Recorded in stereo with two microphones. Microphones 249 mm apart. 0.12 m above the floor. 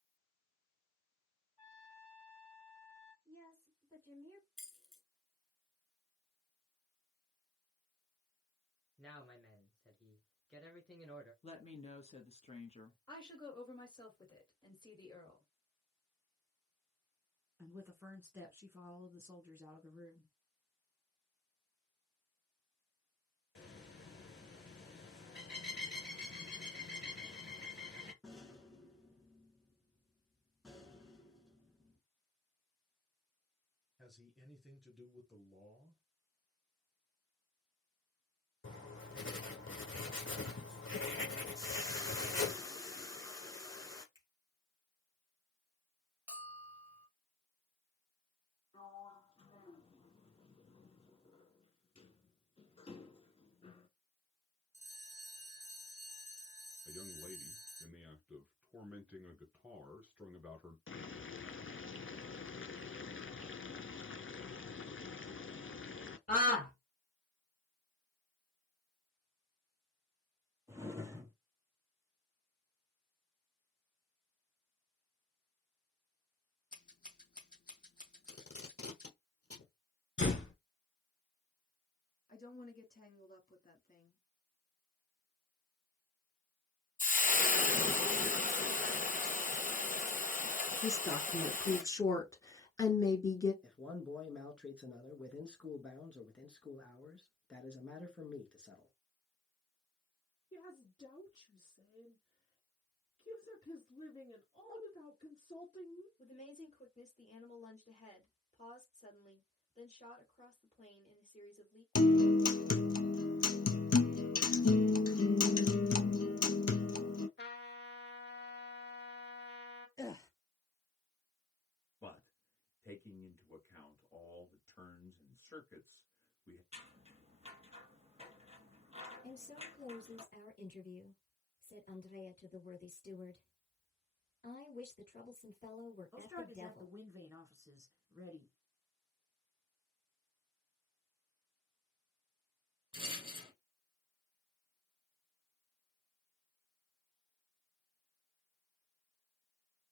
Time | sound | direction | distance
1.6 | a trumpet | 25° left (ahead or behind) | 2.5 m
3.2 | a woman speaking | 10° left (ahead or behind) | 3 m
4.6 | keys jangling | centre (ahead or behind) | 1.0 m
9.0 | a man speaking | 5° left (ahead or behind) | 1.4 m
11.4 | a woman speaking | 25° left (ahead or behind) | 1.3 m
13.1 | a woman speaking | 15° left (ahead or behind) | 1.8 m
17.6 | a woman speaking | 10° right (ahead or behind) | 1.3 m
23.6 | a bird | 45° left (ahead or behind) | 1.8 m
28.2 | a rattle | centre (ahead or behind) | 2 m
34.0 | a man speaking | centre (ahead or behind) | 1.5 m
38.6 | writing | 55° left (ahead or behind) | 1.6 m
41.5 | frying | 15° left (ahead or behind) | 1.0 m
44.1 | a finger snap | 20° left (ahead or behind) | 2 m
46.3 | a bell | 5° right (ahead or behind) | 1.5 m
48.7 | a sliding door | 20° left (ahead or behind) | 0.7 m
54.7 | a bell | 30° left (ahead or behind) | 1.2 m
56.9 | a man speaking | 5° right (ahead or behind) | 1.5 m
60.9 | boiling | 55° left (ahead or behind) | 0.5 m
66.3 | a scream | 35° left (ahead or behind) | 3 m
70.7 | a drawer | 10° right (ahead or behind) | 1.4 m
76.7 | scissors | 40° left (ahead or behind) | 2.5 m
78.3 | tape being pulled | 70° left (ahead or behind) | 1.3 m
80.2 | a door slam | 50° left (ahead or behind) | 2 m
82.3 | a woman speaking | 35° left (ahead or behind) | 1.4 m
87.0 | frying | 30° left (ahead or behind) | 0.8 m
90.8 | a woman speaking | 15° left (ahead or behind) | 1.3 m
93.6 | a man speaking | 5° left (ahead or behind) | 1.3 m
100.5 | a woman speaking | 30° left (ahead or behind) | 2.0 m
106.2 | a woman speaking | 30° left (ahead or behind) | 3 m
112.0 | a guitar | 75° left (ahead or behind) | 0.7 m
117.4 | a trumpet | 45° left (ahead or behind) | 0.8 m
120.0 | a gasp | 15° left (ahead or behind) | 0.5 m
122.0 | a man speaking | 10° left (ahead or behind) | 2 m
126.7 | scissors | 25° right (ahead or behind) | 1.7 m
129.2 | a woman speaking | 35° left (ahead or behind) | 3 m
136.1 | a man speaking | 10° right (ahead or behind) | 1.3 m
142.9 | a rattle | 20° right (ahead or behind) | 1.1 m